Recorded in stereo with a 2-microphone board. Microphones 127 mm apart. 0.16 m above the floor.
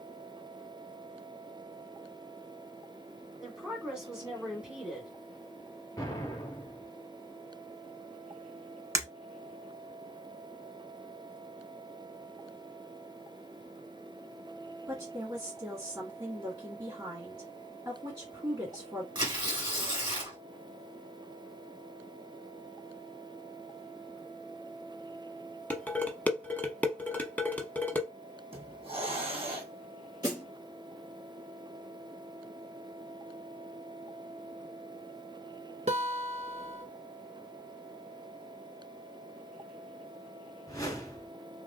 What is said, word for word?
Their progress was never impeded. But there was still something lurking behind, of which Prudence for...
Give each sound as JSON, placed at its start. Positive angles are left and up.
{"t": 3.4, "sound": "a woman speaking", "side_deg": -5, "distance_m": 1.6}
{"t": 6.0, "sound": "an explosion", "side_deg": 30, "distance_m": 0.9}
{"t": 8.9, "sound": "breaking glass", "side_deg": -25, "distance_m": 1.1}
{"t": 14.9, "sound": "a woman speaking", "side_deg": -30, "distance_m": 1.5}
{"t": 19.1, "sound": "tearing paper", "side_deg": -40, "distance_m": 2.0}
{"t": 25.7, "sound": "dishes clattering", "side_deg": 15, "distance_m": 0.8}
{"t": 28.5, "sound": "a hiss", "side_deg": -50, "distance_m": 1.7}
{"t": 30.2, "sound": "a snare drum", "side_deg": -35, "distance_m": 1.6}
{"t": 35.9, "sound": "a guitar", "side_deg": -55, "distance_m": 0.8}
{"t": 40.7, "sound": "a whoosh", "side_deg": 30, "distance_m": 0.9}